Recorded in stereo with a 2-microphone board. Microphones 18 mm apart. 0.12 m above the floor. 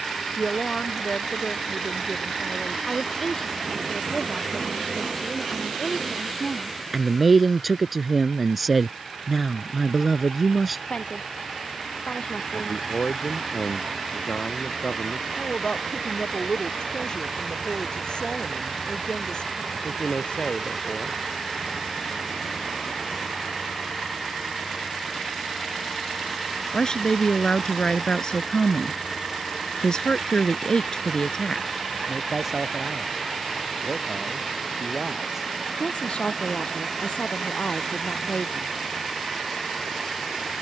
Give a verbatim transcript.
The alarm had evidently been given early. I was anxious to see what was out there in the history, and I am ready for it now. And the maiden took it to him and said, "Now, my beloved, you must..." Printed. Spanish mushroom. The origin and design of government. How about picking up a little treasure from the hoards of Solomon or Genghis Khan? I think you may say, therefore. Why should they be allowed to write about so calmly? His heart clearly ached for the attack. Make thyself an eye. Work hard, be wise. Glancing sharply at her, I saw that her eyes did not waver.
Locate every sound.
0.4 s a woman speaking: 50° left (ahead or behind)
2.9 s a woman speaking: 25° left (ahead or behind)
6.9 s a man speaking: 5° right (ahead or behind)
10.9 s a woman speaking: 70° left (ahead or behind)
12.5 s a man speaking: 80° left
15.4 s a woman speaking: 50° left (ahead or behind)
19.7 s a man speaking: 65° left (ahead or behind)
26.7 s a woman speaking: 40° left (ahead or behind)
32.1 s a man speaking: 20° right (ahead or behind)
35.8 s a woman speaking: 70° left (ahead or behind)